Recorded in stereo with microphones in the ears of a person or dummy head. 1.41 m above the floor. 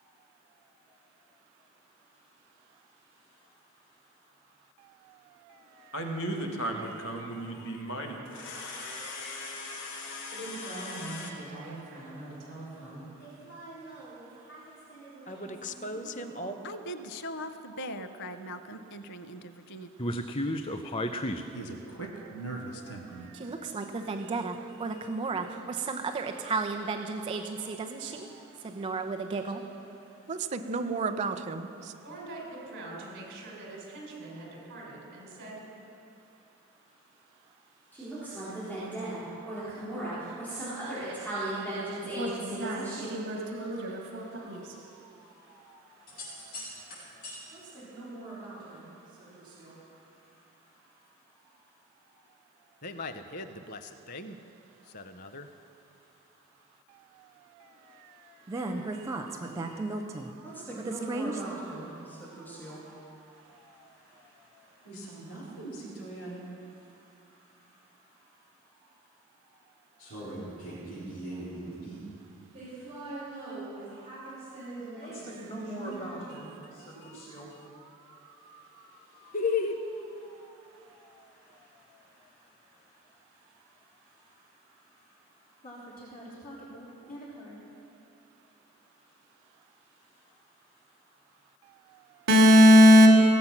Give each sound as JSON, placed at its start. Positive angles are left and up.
{"t": 5.9, "sound": "a man speaking", "side_deg": 70, "distance_m": 1.4}
{"t": 8.2, "sound": "a blender", "side_deg": 60, "distance_m": 1.3}
{"t": 10.3, "sound": "a woman speaking", "side_deg": -40, "distance_m": 6.0}
{"t": 13.2, "sound": "a woman speaking", "side_deg": 65, "distance_m": 3.5}
{"t": 15.3, "sound": "a woman speaking", "side_deg": 40, "distance_m": 0.8}
{"t": 16.6, "sound": "a woman speaking", "side_deg": 60, "distance_m": 0.5}
{"t": 20.0, "sound": "a man speaking", "side_deg": 30, "distance_m": 0.5}
{"t": 21.5, "sound": "a man speaking", "side_deg": 70, "distance_m": 0.9}
{"t": 23.3, "sound": "a woman speaking", "side_deg": -25, "distance_m": 0.9}
{"t": 30.3, "sound": "a woman speaking", "side_deg": -40, "distance_m": 0.7}
{"t": 32.0, "sound": "a woman speaking", "side_deg": -65, "distance_m": 4.5}
{"t": 37.9, "sound": "a woman speaking", "side_deg": 10, "distance_m": 3.5}
{"t": 42.0, "sound": "a woman speaking", "side_deg": -65, "distance_m": 1.7}
{"t": 46.1, "sound": "scissors", "side_deg": 55, "distance_m": 5.5}
{"t": 47.5, "sound": "a woman speaking", "side_deg": -25, "distance_m": 4.5}
{"t": 52.8, "sound": "a man speaking", "side_deg": 50, "distance_m": 0.5}
{"t": 58.5, "sound": "a woman speaking", "side_deg": -15, "distance_m": 0.9}
{"t": 60.4, "sound": "a woman speaking", "side_deg": 10, "distance_m": 2.5}
{"t": 64.8, "sound": "a woman speaking", "side_deg": 85, "distance_m": 3.5}
{"t": 70.0, "sound": "a man speaking", "side_deg": 50, "distance_m": 5.0}
{"t": 72.5, "sound": "a woman speaking", "side_deg": -35, "distance_m": 6.0}
{"t": 75.0, "sound": "a woman speaking", "side_deg": 30, "distance_m": 3.5}
{"t": 79.3, "sound": "laughter", "side_deg": 40, "distance_m": 0.8}
{"t": 85.6, "sound": "a woman speaking", "side_deg": 40, "distance_m": 3.5}
{"t": 92.3, "sound": "an alarm", "side_deg": -70, "distance_m": 1.6}